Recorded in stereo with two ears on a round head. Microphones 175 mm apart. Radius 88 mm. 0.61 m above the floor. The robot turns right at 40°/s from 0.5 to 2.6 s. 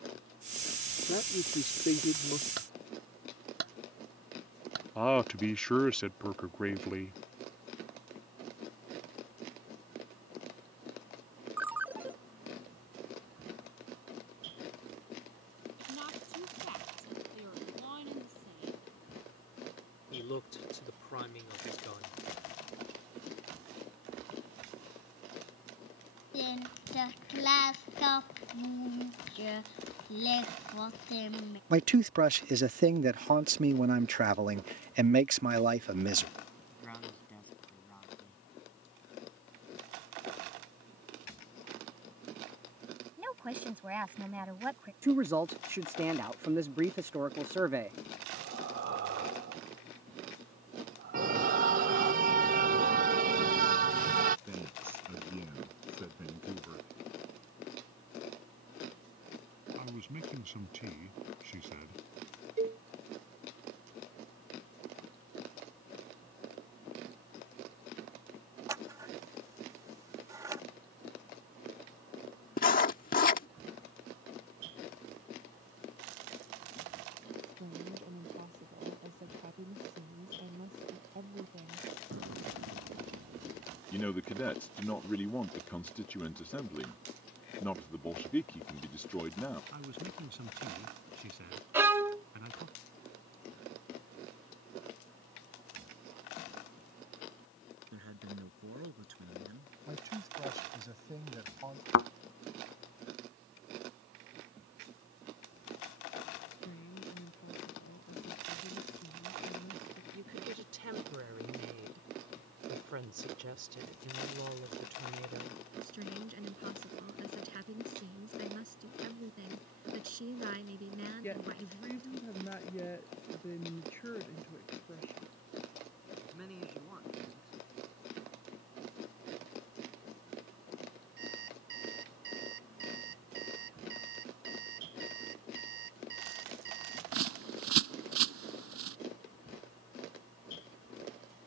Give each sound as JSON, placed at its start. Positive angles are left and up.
{"t": 1.1, "sound": "a man speaking", "azimuth_deg": 60}
{"t": 2.6, "sound": "a clunk", "side_deg": -55}
{"t": 5.0, "sound": "a man speaking", "side_deg": 5}
{"t": 11.6, "sound": "a ringtone", "side_deg": -10}
{"t": 15.8, "sound": "a woman speaking", "side_deg": -70}
{"t": 20.1, "sound": "a man speaking", "side_deg": 55}
{"t": 26.3, "sound": "singing", "side_deg": 65}
{"t": 31.7, "sound": "a man speaking", "side_deg": -45}
{"t": 36.7, "sound": "a man speaking", "side_deg": 10}
{"t": 43.2, "sound": "a woman speaking", "side_deg": -10}
{"t": 45.0, "sound": "a man speaking", "side_deg": -15}
{"t": 48.4, "sound": "breathing", "side_deg": -50}
{"t": 51.1, "sound": "a car horn", "side_deg": -45}
{"t": 54.5, "sound": "a man speaking", "side_deg": -10}
{"t": 59.8, "sound": "a man speaking", "side_deg": -40}
{"t": 62.6, "sound": "a cowbell", "side_deg": -40}
{"t": 68.7, "sound": "scissors", "side_deg": -15}
{"t": 72.6, "sound": "writing", "side_deg": 45}
{"t": 77.4, "sound": "a woman speaking", "side_deg": -40}
{"t": 82.1, "sound": "an explosion", "side_deg": -70}
{"t": 83.9, "sound": "a man speaking", "side_deg": 10}
{"t": 89.7, "sound": "a man speaking", "side_deg": -55}
{"t": 91.7, "sound": "a violin", "side_deg": -15}
{"t": 97.9, "sound": "a man speaking", "side_deg": -80}
{"t": 99.9, "sound": "a man speaking", "side_deg": -20}
{"t": 101.9, "sound": "a thud", "side_deg": 75}
{"t": 106.5, "sound": "a woman speaking", "side_deg": 65}
{"t": 110.1, "sound": "a woman speaking", "side_deg": -70}
{"t": 115.8, "sound": "a woman speaking", "side_deg": -45}
{"t": 121.2, "sound": "a woman speaking", "side_deg": 10}
{"t": 126.2, "sound": "a man speaking", "side_deg": -5}
{"t": 131.2, "sound": "an alarm clock", "side_deg": -60}
{"t": 137.1, "sound": "a bird", "side_deg": -85}